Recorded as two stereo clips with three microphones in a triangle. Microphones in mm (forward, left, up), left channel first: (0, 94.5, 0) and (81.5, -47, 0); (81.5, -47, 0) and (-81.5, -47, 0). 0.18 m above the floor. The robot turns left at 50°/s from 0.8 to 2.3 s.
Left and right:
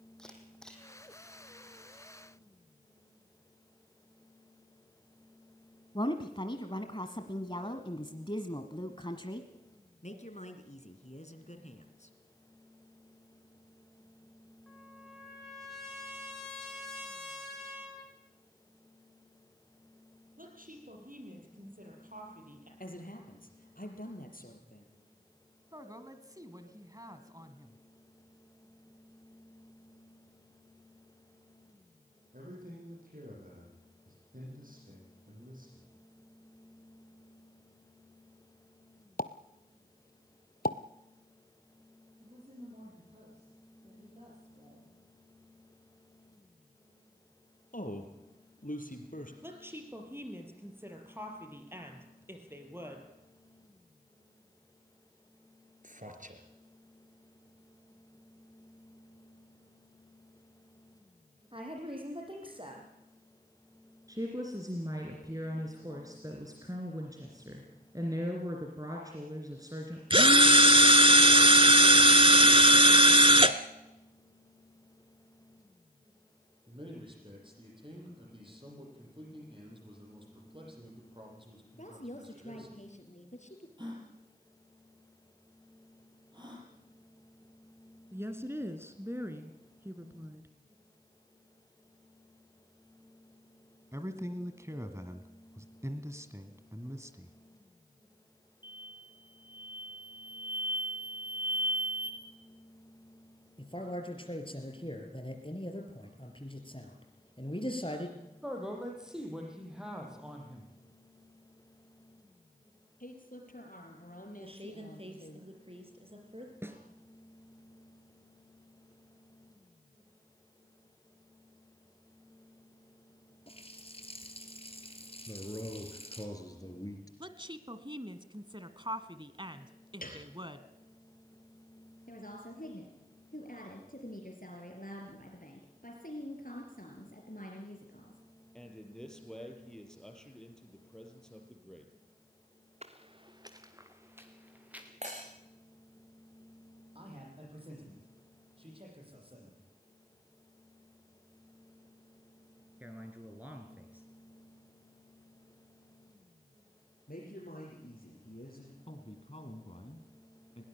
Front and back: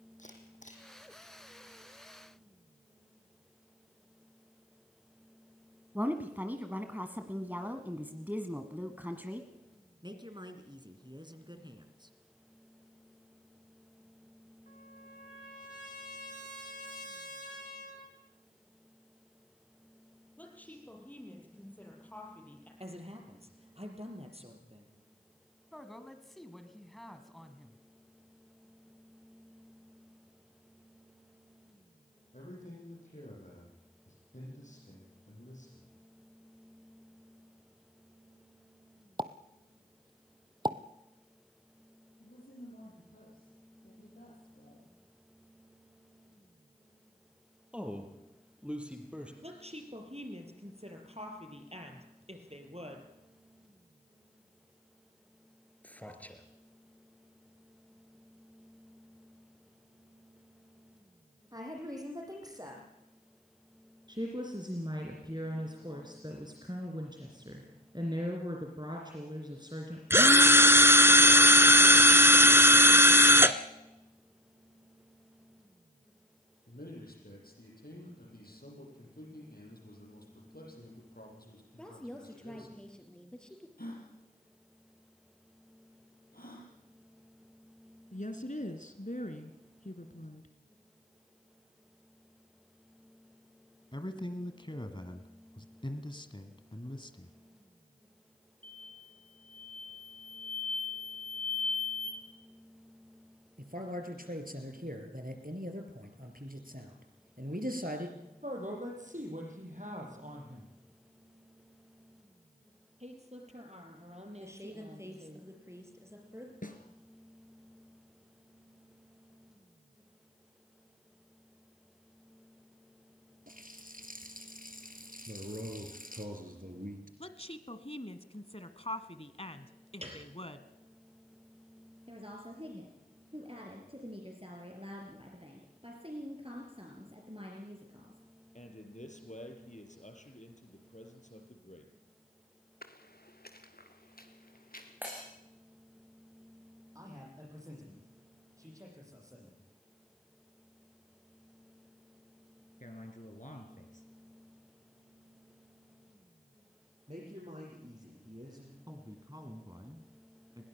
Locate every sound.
0.2 s a camera shutter: 35° left, 3 m
6.0 s a woman speaking: 115° left, 1.2 m
10.0 s a woman speaking: 130° left, 2 m
14.7 s a trumpet: 35° left, 4 m
20.4 s a woman speaking: 80° right, 5.5 m
22.8 s a man speaking: 135° left, 4 m
25.7 s a man speaking: 85° right, 1.8 m
32.3 s a man speaking: 35° right, 9 m
39.2 s a pop: 120° left, 1.0 m
42.2 s a woman speaking: 15° right, 7 m
47.7 s a man speaking: 100° left, 4 m
49.4 s a woman speaking: 135° right, 4 m
55.8 s a man speaking: 80° right, 3 m
61.5 s a woman speaking: 115° right, 6 m
64.1 s a woman speaking: 120° right, 3 m
70.1 s a drill: 105° right, 0.9 m
76.7 s a man speaking: 5° right, 8 m
81.8 s a woman speaking: 85° left, 4 m
83.8 s a gasp: straight ahead, 6 m
88.1 s a woman speaking: 10° left, 1.8 m
93.9 s a man speaking: 5° right, 1.4 m
98.6 s an explosion: 15° left, 3.5 m
103.6 s a man speaking: 175° left, 3.5 m
108.4 s a man speaking: 145° right, 6 m
113.0 s a woman speaking: 140° left, 4.5 m
114.4 s a woman speaking: 110° right, 5 m
116.6 s a snare drum: 15° left, 2.5 m
123.5 s a running tap: 165° left, 2 m
125.3 s a man speaking: 175° right, 3 m
127.2 s a woman speaking: 20° right, 1.3 m
130.0 s a piano: 135° left, 3.5 m
132.1 s a woman speaking: 130° left, 3.5 m
138.6 s a man speaking: 35° left, 4 m
142.8 s footsteps: 15° right, 1.9 m; by 144.9 s 20° left, 4.5 m
145.0 s breaking glass: 100° right, 7.5 m
146.9 s a man speaking: 110° right, 8.5 m
152.8 s a man speaking: 20° left, 2.5 m
157.1 s a woman speaking: 140° left, 6 m
158.9 s a man speaking: 130° left, 2 m